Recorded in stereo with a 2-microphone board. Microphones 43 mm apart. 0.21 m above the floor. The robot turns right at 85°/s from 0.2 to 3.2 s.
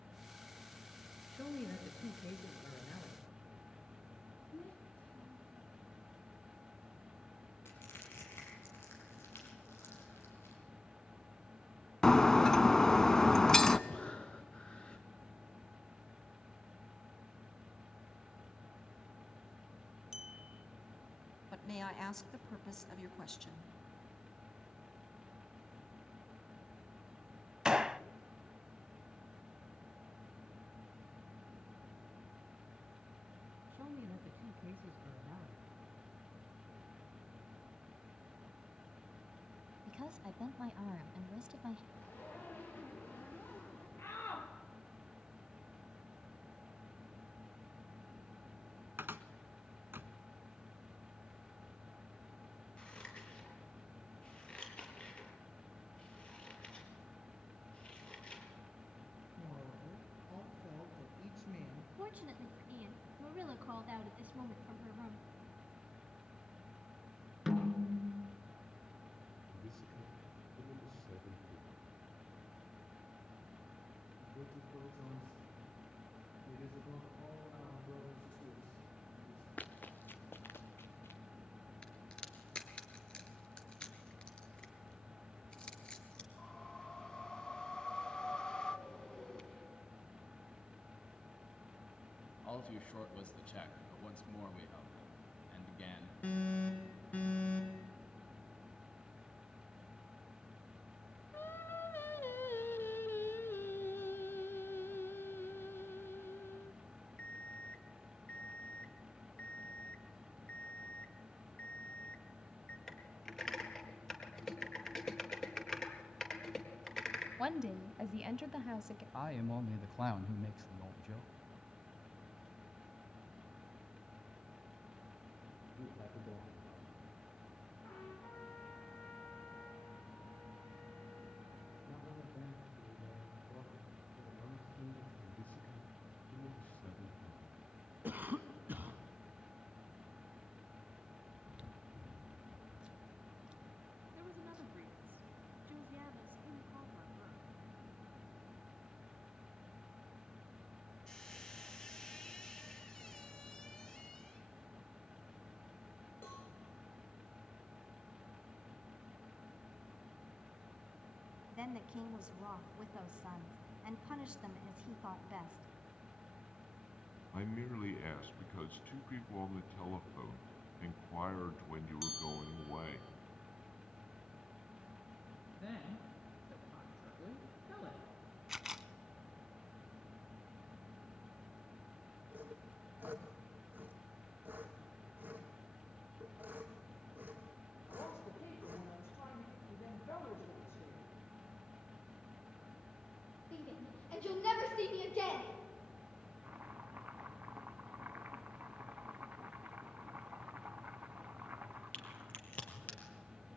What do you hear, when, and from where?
1.3 s a man speaking: 5° right, 4 m; by 3.2 s 160° left, 4 m
4.5 s a child speaking: 40° left (ahead or behind), 1.5 m
7.7 s crushing: 80° left, 6 m
12.0 s breaking glass: 15° left (ahead or behind), 0.8 m
13.9 s breathing: 30° left (ahead or behind), 2 m
20.1 s a clink: 10° right (ahead or behind), 0.8 m
21.5 s a woman speaking: 10° left (ahead or behind), 1.2 m
27.6 s a gunshot: 15° right (ahead or behind), 0.6 m
33.7 s a man speaking: 45° right (ahead or behind), 1.5 m
39.9 s a woman speaking: 20° right (ahead or behind), 1.1 m
41.9 s a zipper: 60° left (ahead or behind), 9.5 m
44.0 s a shout: 75° left (ahead or behind), 6.5 m
49.0 s a cupboard door: 60° right (ahead or behind), 1.3 m
52.8 s scissors: 25° left (ahead or behind), 5.5 m
59.4 s a woman speaking: centre (ahead or behind), 5 m
62.0 s a woman speaking: 35° right (ahead or behind), 1.4 m
67.5 s a snare drum: 5° right (ahead or behind), 3.5 m
69.5 s a man speaking: 10° left (ahead or behind), 4 m
74.2 s a man speaking: 35° left (ahead or behind), 7.5 m
79.6 s running footsteps: 35° left (ahead or behind), 1.2 m; by 81.2 s 75° left (ahead or behind), 1.4 m
81.8 s a crack: 25° left (ahead or behind), 2.5 m
86.4 s a whoosh: 20° left (ahead or behind), 1.6 m
92.4 s a man speaking: 35° left (ahead or behind), 1.8 m
96.2 s an alarm: 40° left (ahead or behind), 4.5 m
101.3 s singing: 65° left (ahead or behind), 0.9 m
107.2 s an alarm clock: 30° left (ahead or behind), 0.9 m
112.9 s typing on a keyboard: 15° left (ahead or behind), 3.5 m
117.4 s a woman speaking: 10° right (ahead or behind), 1.0 m
119.1 s a man speaking: 5° right (ahead or behind), 1.0 m
125.7 s a man speaking: 50° left (ahead or behind), 6 m
127.8 s a trumpet: 80° left, 10 m
131.9 s a man speaking: 80° left, 6 m
135.2 s a man speaking: 40° left (ahead or behind), 1.6 m
138.0 s a cough: 45° right (ahead or behind), 2 m
141.3 s chewing: 20° right (ahead or behind), 1.5 m
144.2 s a woman speaking: 50° right (ahead or behind), 2 m
151.1 s a squeak: 20° left (ahead or behind), 4 m
156.2 s a cowbell: 65° left (ahead or behind), 9 m
161.5 s a woman speaking: 25° right (ahead or behind), 1.8 m
167.3 s a man speaking: 45° left (ahead or behind), 1.5 m
172.0 s a bell: 10° right (ahead or behind), 1.7 m
175.6 s a woman speaking: 10° left (ahead or behind), 3 m
178.5 s a camera shutter: 10° right (ahead or behind), 0.9 m
182.3 s sawing: 45° right (ahead or behind), 3 m
187.9 s a woman speaking: 75° left (ahead or behind), 8.5 m
193.5 s a shout: 30° left (ahead or behind), 7 m
196.4 s chopping: 45° right (ahead or behind), 1.2 m
201.9 s a crack: 45° left (ahead or behind), 4.5 m